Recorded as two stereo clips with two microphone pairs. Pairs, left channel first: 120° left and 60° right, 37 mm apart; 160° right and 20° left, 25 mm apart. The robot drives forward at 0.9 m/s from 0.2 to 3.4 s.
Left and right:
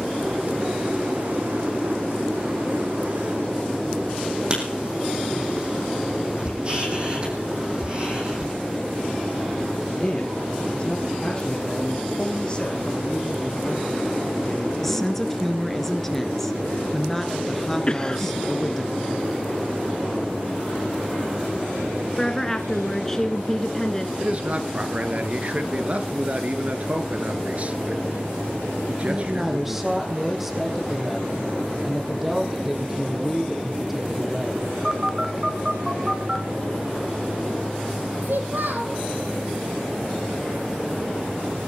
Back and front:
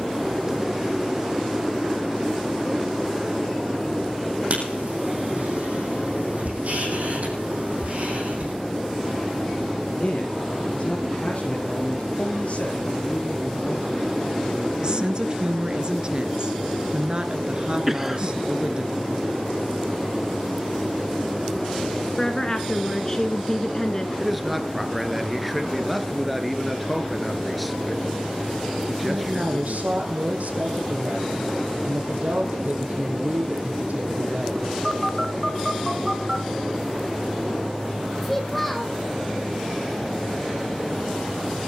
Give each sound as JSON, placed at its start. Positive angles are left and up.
{"t": 4.5, "sound": "writing", "azimuth_deg": -5, "distance_m": 6.0}
{"t": 9.9, "sound": "a man speaking", "azimuth_deg": 175, "distance_m": 2.5}
{"t": 14.8, "sound": "a woman speaking", "azimuth_deg": 40, "distance_m": 1.6}
{"t": 17.9, "sound": "a cough", "azimuth_deg": 85, "distance_m": 1.3}
{"t": 22.2, "sound": "a woman speaking", "azimuth_deg": 180, "distance_m": 1.2}
{"t": 24.2, "sound": "a man speaking", "azimuth_deg": -70, "distance_m": 1.6}
{"t": 29.0, "sound": "a woman speaking", "azimuth_deg": 20, "distance_m": 4.5}
{"t": 34.9, "sound": "a phone buzzing", "azimuth_deg": -30, "distance_m": 1.4}
{"t": 38.2, "sound": "a child speaking", "azimuth_deg": -75, "distance_m": 3.5}